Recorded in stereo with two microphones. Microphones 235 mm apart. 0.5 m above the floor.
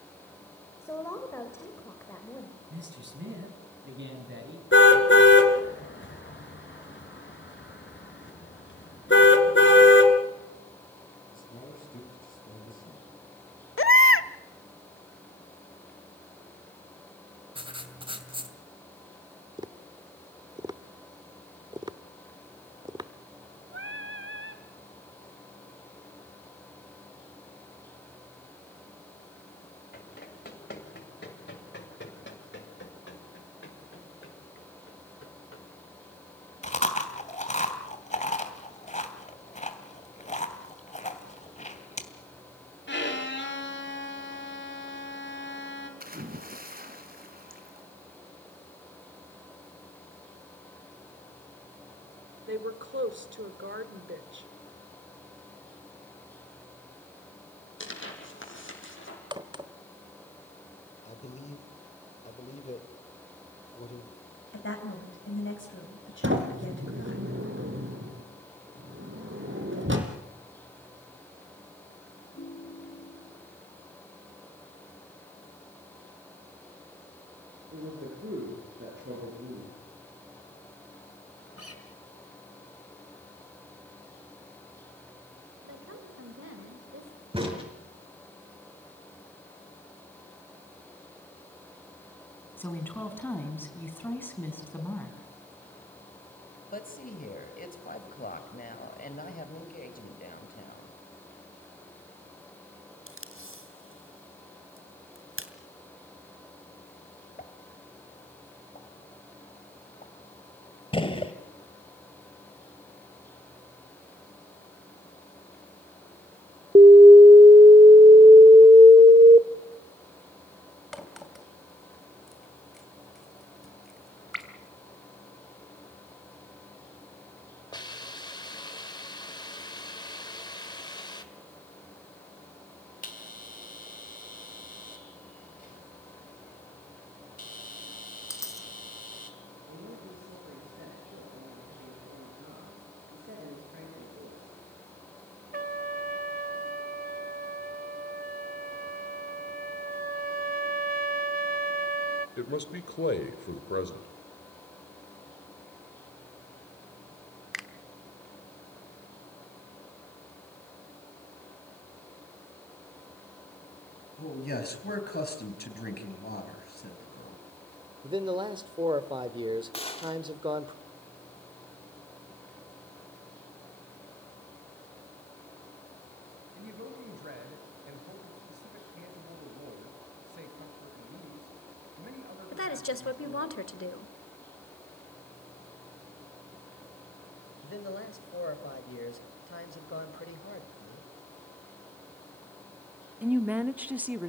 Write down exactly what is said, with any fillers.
So along about ten o'clock that morning. Mister Smith, began Betty. Smaller stoops display the sun. They were close to a garden bench. I believe, I believe it would have... At that moment, in the next room, a child began to cry. It was the crew that troubled me. So in twelve times, you thrice missed the mark. Let's see here. It's five o'clock now, and I have an engagement downtown. It must be clay for the present. Oh, yes, we're accustomed to drinking water, said the girl. Within the last four or five years, times have gone... In evoking dread and hope of specific tangible reward, say comfort and ease, many other... But that is just what we want her to do. Within the last four or five years, times have gone pretty hard for me. And you managed to see...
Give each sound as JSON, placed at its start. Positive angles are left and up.
{"t": 0.8, "sound": "a woman speaking", "side_deg": 10, "distance_m": 2.5}
{"t": 2.7, "sound": "a man speaking", "side_deg": -50, "distance_m": 5.0}
{"t": 4.7, "sound": "a car horn", "side_deg": 55, "distance_m": 3.0}
{"t": 11.3, "sound": "a man speaking", "side_deg": 35, "distance_m": 9.5}
{"t": 13.8, "sound": "a baby crying", "side_deg": 65, "distance_m": 0.8}
{"t": 17.6, "sound": "writing", "side_deg": -20, "distance_m": 2.5}
{"t": 19.6, "sound": "tapping", "side_deg": -15, "distance_m": 1.0}
{"t": 23.7, "sound": "singing", "side_deg": -60, "distance_m": 1.9}
{"t": 29.9, "sound": "running footsteps", "side_deg": 45, "distance_m": 8.0}
{"t": 36.6, "sound": "chewing", "side_deg": 30, "distance_m": 2.5}
{"t": 42.9, "sound": "a violin", "side_deg": 50, "distance_m": 3.5}
{"t": 46.0, "sound": "a splash", "side_deg": -40, "distance_m": 2.5}
{"t": 52.5, "sound": "a woman speaking", "side_deg": -55, "distance_m": 1.6}
{"t": 57.8, "sound": "tearing paper", "side_deg": 55, "distance_m": 5.0}
{"t": 59.3, "sound": "a crack", "side_deg": -20, "distance_m": 1.2}
{"t": 61.0, "sound": "a man speaking", "side_deg": 30, "distance_m": 2.0}
{"t": 64.5, "sound": "a woman speaking", "side_deg": 55, "distance_m": 3.5}
{"t": 66.2, "sound": "a sliding door", "side_deg": -55, "distance_m": 3.5}
{"t": 72.4, "sound": "a ringtone", "side_deg": 50, "distance_m": 5.5}
{"t": 77.7, "sound": "a man speaking", "side_deg": -50, "distance_m": 9.0}
{"t": 81.6, "sound": "a guitar", "side_deg": 80, "distance_m": 3.5}
{"t": 85.6, "sound": "a woman speaking", "side_deg": -70, "distance_m": 2.5}
{"t": 87.3, "sound": "a crack", "side_deg": -25, "distance_m": 5.5}
{"t": 92.6, "sound": "a woman speaking", "side_deg": 10, "distance_m": 4.5}
{"t": 96.7, "sound": "a woman speaking", "side_deg": 35, "distance_m": 3.0}
{"t": 103.1, "sound": "tape being pulled", "side_deg": -65, "distance_m": 2.5}
{"t": 107.4, "sound": "a pop", "side_deg": 35, "distance_m": 2.5}
{"t": 110.9, "sound": "a gunshot", "side_deg": 20, "distance_m": 2.0}
{"t": 116.8, "sound": "an alarm", "side_deg": -25, "distance_m": 0.9}
{"t": 120.9, "sound": "a crack", "side_deg": 0, "distance_m": 3.0}
{"t": 127.7, "sound": "a hiss", "side_deg": 20, "distance_m": 1.7}
{"t": 133.0, "sound": "a bell", "side_deg": 35, "distance_m": 3.0}
{"t": 138.3, "sound": "a dropped coin", "side_deg": 15, "distance_m": 3.0}
{"t": 139.7, "sound": "a man speaking", "side_deg": -50, "distance_m": 8.5}
{"t": 145.5, "sound": "a trumpet", "side_deg": -40, "distance_m": 0.6}
{"t": 152.4, "sound": "a man speaking", "side_deg": 50, "distance_m": 1.8}
{"t": 157.5, "sound": "a finger snap", "side_deg": 0, "distance_m": 1.0}
{"t": 164.2, "sound": "a man speaking", "side_deg": 40, "distance_m": 3.5}
{"t": 168.0, "sound": "a man speaking", "side_deg": -20, "distance_m": 1.3}
{"t": 169.7, "sound": "a gunshot", "side_deg": 25, "distance_m": 1.5}
{"t": 176.6, "sound": "a man speaking", "side_deg": -45, "distance_m": 3.0}
{"t": 182.5, "sound": "a woman speaking", "side_deg": 65, "distance_m": 1.6}
{"t": 187.6, "sound": "a man speaking", "side_deg": 65, "distance_m": 2.5}
{"t": 193.2, "sound": "a woman speaking", "side_deg": -5, "distance_m": 0.7}